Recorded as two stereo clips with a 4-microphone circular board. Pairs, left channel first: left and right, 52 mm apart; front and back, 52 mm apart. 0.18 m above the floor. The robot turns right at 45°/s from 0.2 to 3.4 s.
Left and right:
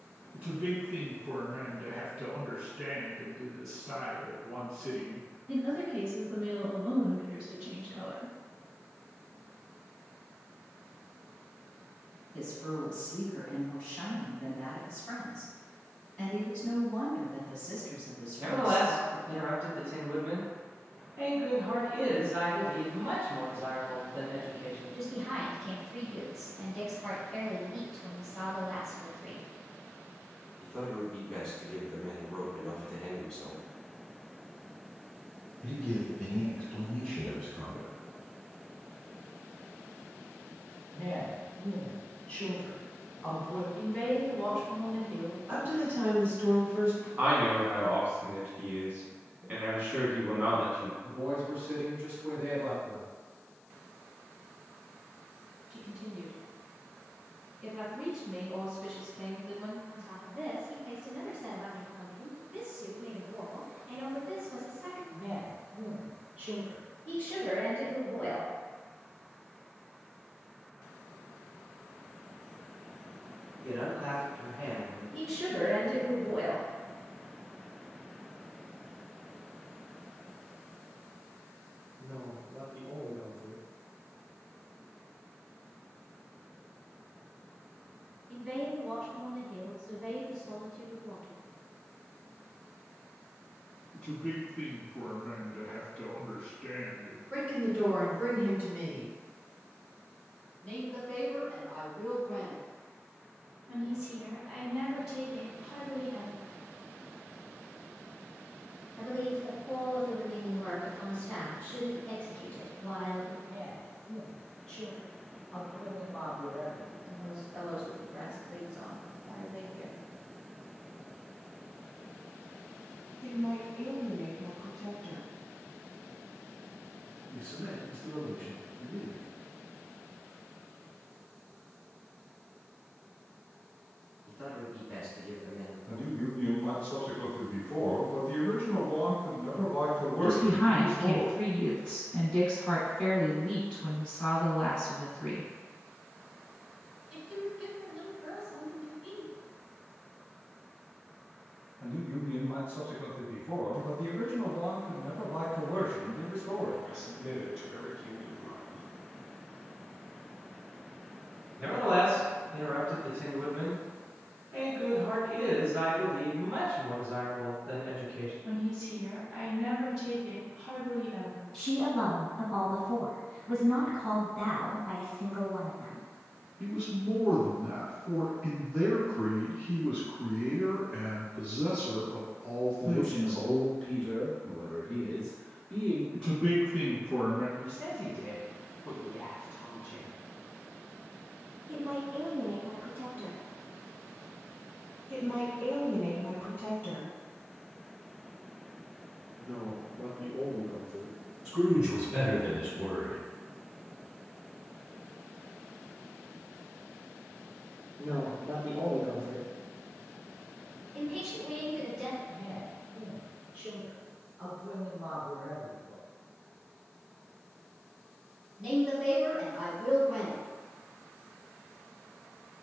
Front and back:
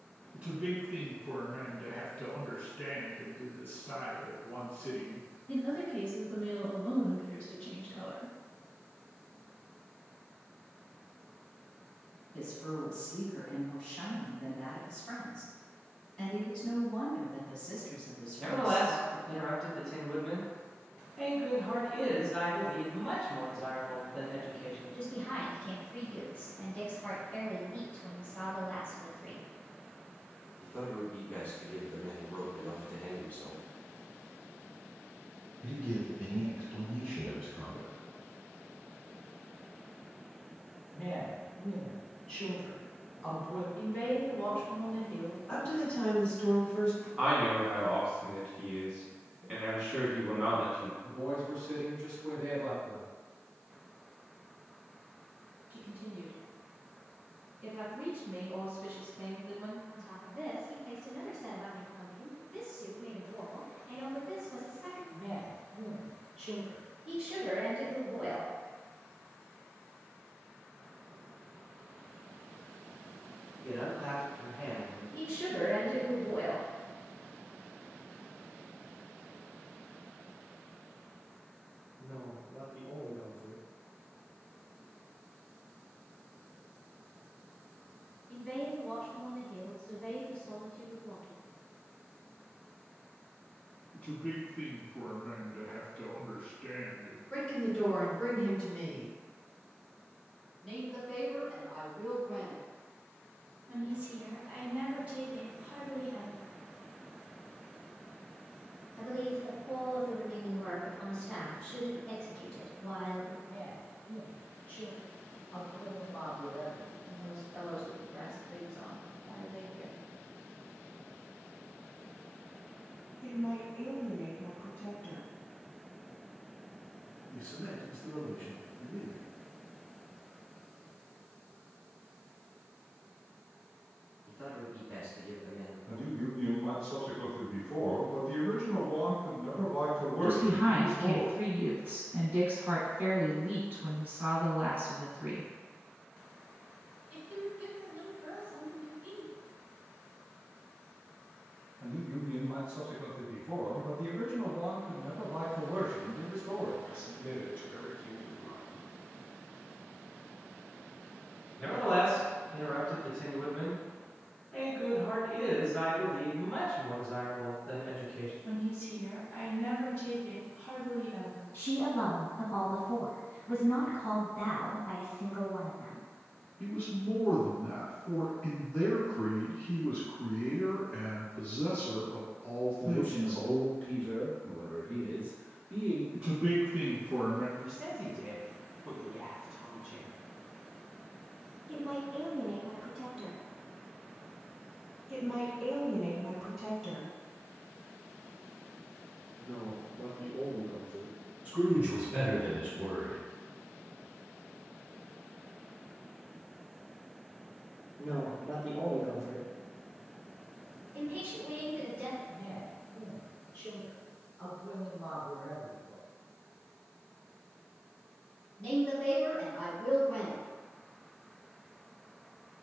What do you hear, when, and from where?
0.3 s a man speaking: 140° right, 1.7 m; by 5.2 s straight ahead, 1.7 m
5.5 s a woman speaking: 35° right, 1.6 m
12.3 s a woman speaking: 45° left, 1.0 m
18.4 s a man speaking: 75° right, 1.4 m
24.9 s a woman speaking: 5° left, 1.0 m
30.6 s a man speaking: 20° left, 1.1 m
35.6 s a man speaking: 15° left, 1.7 m
40.9 s a man speaking: 65° left, 1.0 m
43.8 s a woman speaking: straight ahead, 1.4 m
45.5 s a woman speaking: 50° right, 1.5 m
47.2 s a man speaking: 115° right, 1.4 m
51.0 s a man speaking: 75° right, 1.8 m
55.7 s a woman speaking: 165° right, 1.6 m
59.9 s a woman speaking: 85° right, 1.4 m
65.1 s a man speaking: 85° right, 1.1 m
67.0 s a woman speaking: 115° left, 1.2 m
73.6 s a man speaking: 70° right, 1.7 m
75.1 s a woman speaking: straight ahead, 1.7 m
82.0 s a man speaking: 5° right, 1.4 m
88.3 s a woman speaking: 5° right, 1.0 m
93.9 s a man speaking: 35° left, 1.4 m
97.3 s a woman speaking: 65° right, 1.7 m
100.6 s a woman speaking: 90° left, 1.0 m
103.7 s a woman speaking: 165° right, 1.1 m
109.0 s a woman speaking: 60° left, 1.3 m
113.4 s a man speaking: 20° left, 1.4 m
117.0 s a woman speaking: 75° right, 1.2 m
123.2 s a woman speaking: 5° left, 1.9 m
127.3 s a man speaking: 70° right, 1.9 m
134.3 s a man speaking: 25° right, 1.8 m
135.9 s a man speaking: 70° left, 1.8 m
140.2 s a woman speaking: 155° left, 1.3 m
147.1 s a woman speaking: 175° right, 1.2 m
151.8 s a man speaking: 125° left, 1.3 m
156.8 s a man speaking: 5° left, 1.5 m
161.6 s a man speaking: 55° right, 1.8 m
168.4 s a woman speaking: straight ahead, 1.2 m
171.5 s a woman speaking: straight ahead, 1.8 m
176.6 s a man speaking: 40° right, 1.9 m
182.8 s a man speaking: 25° left, 1.4 m
186.1 s a man speaking: 150° left, 1.6 m
187.6 s a woman speaking: 105° left, 1.7 m
191.7 s a woman speaking: 100° right, 1.2 m
195.1 s a woman speaking: 95° left, 1.5 m
199.4 s a man speaking: 20° left, 1.2 m
201.4 s a man speaking: 175° right, 1.6 m
208.0 s a man speaking: 85° right, 1.3 m
210.9 s a woman speaking: 170° right, 1.6 m
212.3 s a man speaking: 80° right, 1.7 m
218.6 s a woman speaking: 20° right, 1.2 m